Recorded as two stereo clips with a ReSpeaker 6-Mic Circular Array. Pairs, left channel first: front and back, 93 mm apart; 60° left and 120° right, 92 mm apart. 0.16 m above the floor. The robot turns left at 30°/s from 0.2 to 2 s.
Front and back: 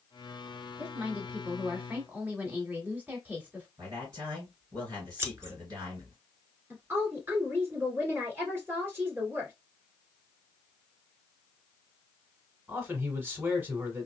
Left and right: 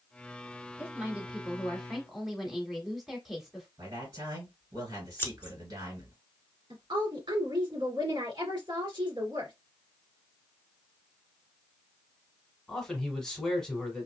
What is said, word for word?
Stiff minded people who are frank only when angry lose their case before. By that time, we'll have the secret of the diamond. Of all the unreasonable women I ever saw, she's the worst. Often he would swear to her that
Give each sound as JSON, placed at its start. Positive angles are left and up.
{"t": 0.8, "sound": "a woman speaking", "azimuth_deg": -165, "distance_m": 1.2}
{"t": 3.8, "sound": "a man speaking", "azimuth_deg": -140, "distance_m": 2.5}
{"t": 5.2, "sound": "scissors", "azimuth_deg": 120, "distance_m": 0.7}
{"t": 6.7, "sound": "a woman speaking", "azimuth_deg": -120, "distance_m": 2.0}
{"t": 12.7, "sound": "a man speaking", "azimuth_deg": 135, "distance_m": 1.2}